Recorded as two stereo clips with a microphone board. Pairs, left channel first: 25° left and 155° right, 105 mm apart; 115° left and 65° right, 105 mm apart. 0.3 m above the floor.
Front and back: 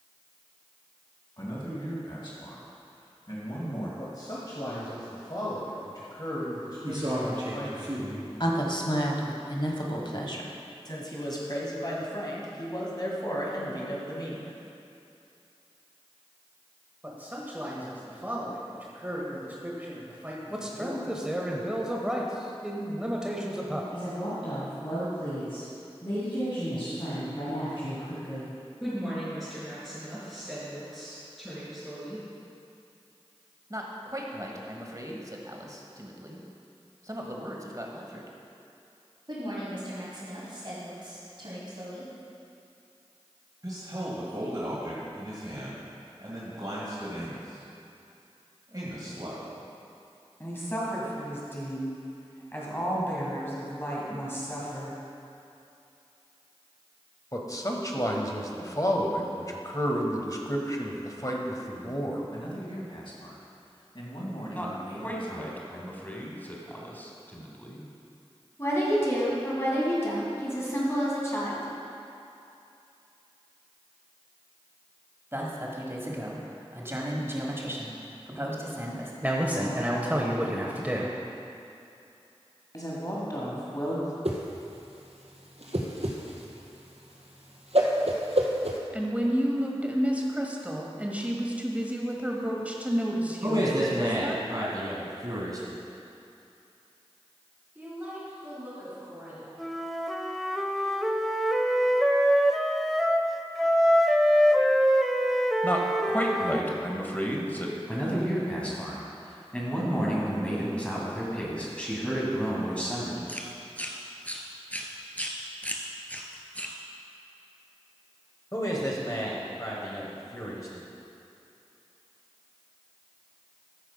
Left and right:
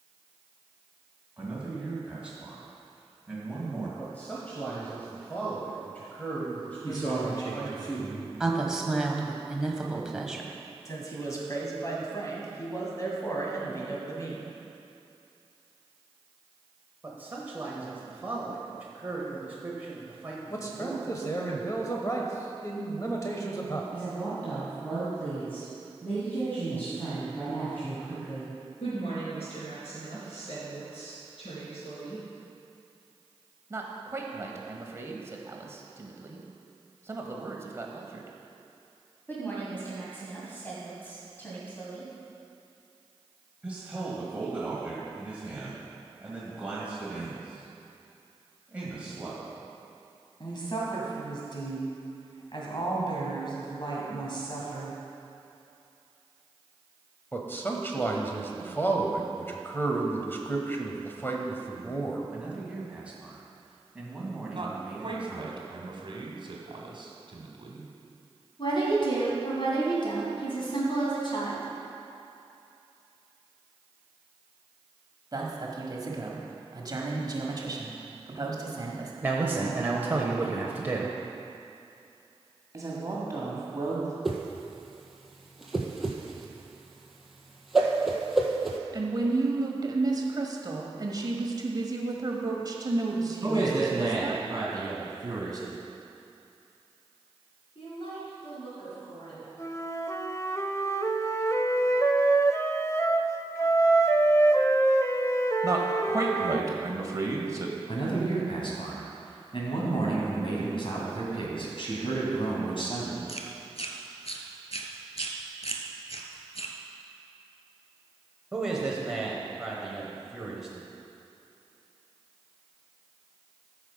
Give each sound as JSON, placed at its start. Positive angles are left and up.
{"t": 1.4, "sound": "a man speaking", "azimuth_deg": 10, "distance_m": 2.5}
{"t": 4.0, "sound": "a man speaking", "azimuth_deg": 45, "distance_m": 1.4}
{"t": 6.8, "sound": "a man speaking", "azimuth_deg": 165, "distance_m": 3.5}
{"t": 8.4, "sound": "a woman speaking", "azimuth_deg": 15, "distance_m": 1.4}
{"t": 10.8, "sound": "a man speaking", "azimuth_deg": 60, "distance_m": 2.0}
{"t": 17.0, "sound": "a man speaking", "azimuth_deg": -115, "distance_m": 1.4}
{"t": 20.5, "sound": "a man speaking", "azimuth_deg": 125, "distance_m": 1.0}
{"t": 23.9, "sound": "a woman speaking", "azimuth_deg": 40, "distance_m": 2.5}
{"t": 28.8, "sound": "a woman speaking", "azimuth_deg": 115, "distance_m": 3.5}
{"t": 33.7, "sound": "a man speaking", "azimuth_deg": -120, "distance_m": 1.3}
{"t": 39.3, "sound": "a woman speaking", "azimuth_deg": 180, "distance_m": 2.0}
{"t": 43.6, "sound": "a man speaking", "azimuth_deg": -140, "distance_m": 1.8}
{"t": 50.4, "sound": "a woman speaking", "azimuth_deg": 85, "distance_m": 2.0}
{"t": 57.3, "sound": "a man speaking", "azimuth_deg": 55, "distance_m": 1.2}
{"t": 62.3, "sound": "a man speaking", "azimuth_deg": 10, "distance_m": 2.5}
{"t": 64.5, "sound": "a man speaking", "azimuth_deg": -45, "distance_m": 1.6}
{"t": 68.6, "sound": "a woman speaking", "azimuth_deg": 85, "distance_m": 2.5}
{"t": 75.3, "sound": "a man speaking", "azimuth_deg": -100, "distance_m": 1.5}
{"t": 79.2, "sound": "a man speaking", "azimuth_deg": -110, "distance_m": 1.0}
{"t": 82.7, "sound": "a woman speaking", "azimuth_deg": -20, "distance_m": 1.9}
{"t": 84.2, "sound": "a whoosh", "azimuth_deg": -155, "distance_m": 1.5}
{"t": 88.9, "sound": "a woman speaking", "azimuth_deg": -85, "distance_m": 1.3}
{"t": 93.4, "sound": "a man speaking", "azimuth_deg": -115, "distance_m": 2.5}
{"t": 97.8, "sound": "a woman speaking", "azimuth_deg": 135, "distance_m": 3.5}
{"t": 99.6, "sound": "a flute", "azimuth_deg": 110, "distance_m": 0.5}
{"t": 105.6, "sound": "a man speaking", "azimuth_deg": -35, "distance_m": 1.2}
{"t": 107.9, "sound": "a man speaking", "azimuth_deg": 100, "distance_m": 2.5}
{"t": 113.3, "sound": "chewing", "azimuth_deg": 100, "distance_m": 1.0}
{"t": 118.5, "sound": "a man speaking", "azimuth_deg": 10, "distance_m": 1.2}